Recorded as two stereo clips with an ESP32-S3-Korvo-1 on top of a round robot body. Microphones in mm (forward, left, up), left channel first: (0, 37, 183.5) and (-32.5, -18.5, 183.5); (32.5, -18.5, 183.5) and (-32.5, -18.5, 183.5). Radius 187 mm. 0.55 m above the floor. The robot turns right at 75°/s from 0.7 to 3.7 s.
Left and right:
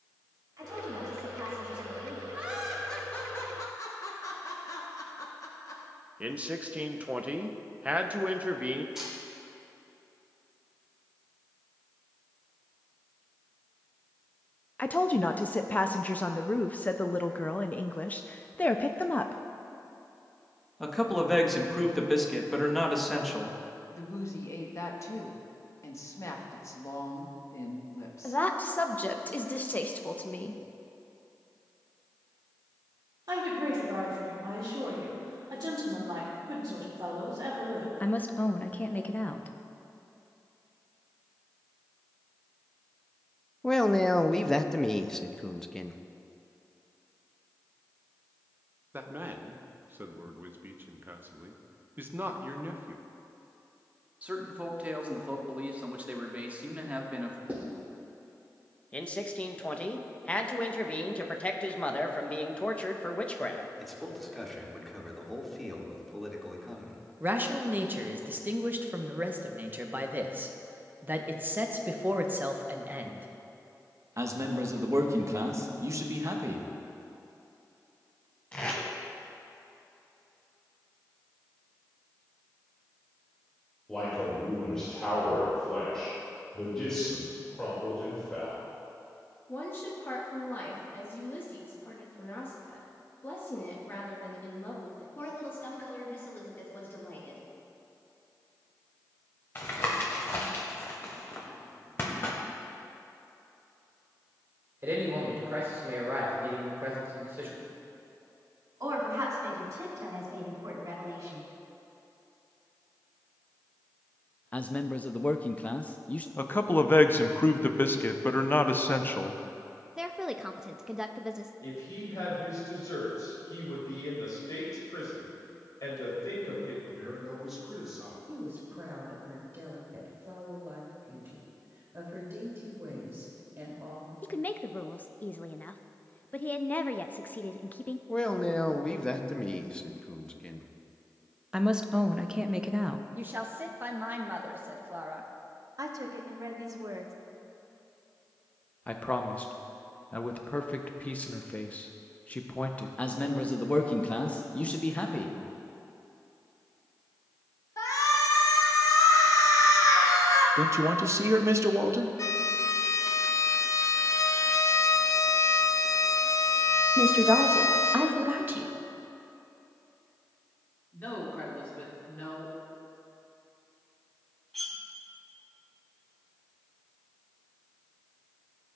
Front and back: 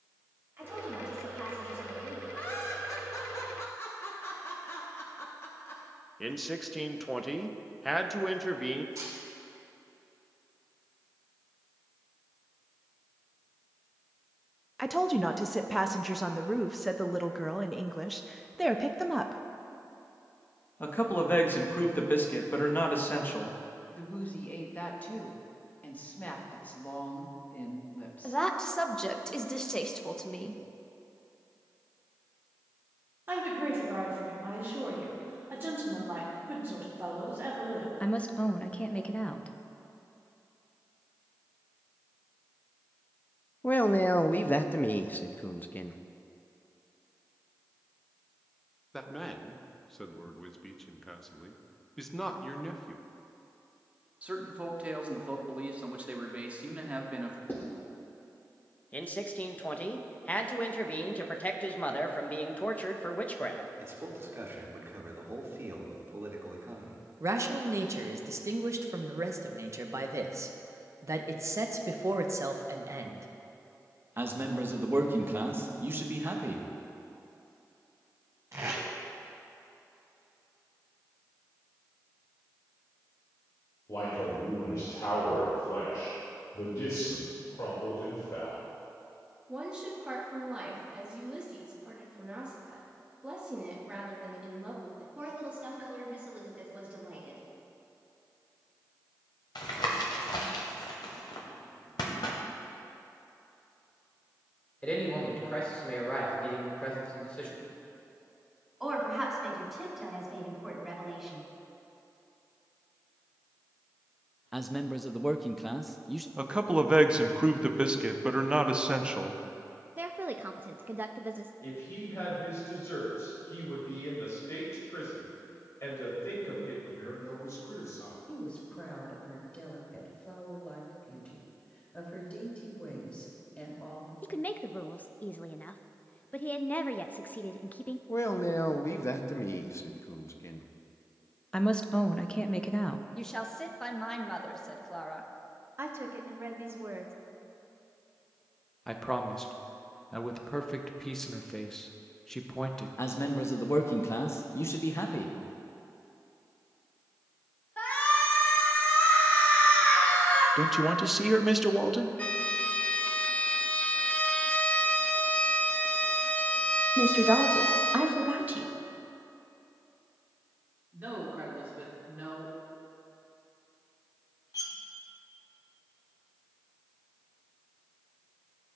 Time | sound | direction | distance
0.6 | a woman speaking | 130° right | 3 m
2.3 | laughter | 60° right | 1.2 m
6.2 | a man speaking | 90° right | 0.8 m
8.9 | a camera shutter | 155° left | 3.5 m
14.8 | a woman speaking | 90° left | 0.6 m
20.8 | a man speaking | 25° right | 1.2 m
23.9 | a woman speaking | 55° left | 1.3 m
28.2 | a woman speaking | 65° left | 0.9 m
33.3 | a woman speaking | 130° right | 2.5 m
38.0 | a woman speaking | 45° left | 0.8 m
43.6 | a man speaking | 15° right | 0.6 m
48.9 | a man speaking | 85° right | 0.9 m
54.2 | a man speaking | 150° right | 1.3 m
57.5 | writing | 55° right | 2.5 m
58.9 | a man speaking | 20° left | 1.0 m
63.8 | a man speaking | 150° left | 1.8 m
67.2 | a man speaking | 170° right | 1.0 m
74.2 | a man speaking | 135° right | 1.2 m
78.5 | tape being pulled | 130° left | 0.7 m
83.9 | a man speaking | 20° right | 2.5 m
89.5 | a woman speaking | 110° left | 1.5 m
95.2 | a woman speaking | 115° left | 3 m
99.5 | tapping | 5° left | 0.8 m
104.8 | a man speaking | 70° right | 3 m
108.8 | a woman speaking | 95° right | 2.5 m
114.5 | a man speaking | 90° left | 0.6 m
116.4 | a man speaking | 110° left | 0.8 m
120.0 | a woman speaking | 165° left | 0.6 m
121.6 | a woman speaking | 40° left | 3.5 m
126.8 | a man speaking | 35° right | 3.5 m
128.3 | a woman speaking | 70° right | 3.5 m
134.2 | a woman speaking | 30° left | 0.6 m
138.1 | a man speaking | 10° right | 0.8 m
141.5 | a woman speaking | 55° right | 0.7 m
143.2 | a woman speaking | 80° right | 1.2 m
145.8 | a woman speaking | 135° right | 1.2 m
148.9 | a man speaking | 75° left | 0.8 m
153.0 | a man speaking | 5° left | 0.8 m
157.8 | a shout | 60° left | 2.5 m
160.6 | a man speaking | 95° right | 0.8 m
162.2 | a violin | 60° left | 0.6 m
167.0 | a woman speaking | 145° right | 1.1 m
170.9 | a man speaking | 120° left | 3 m
174.5 | cutlery clinking | 25° right | 0.8 m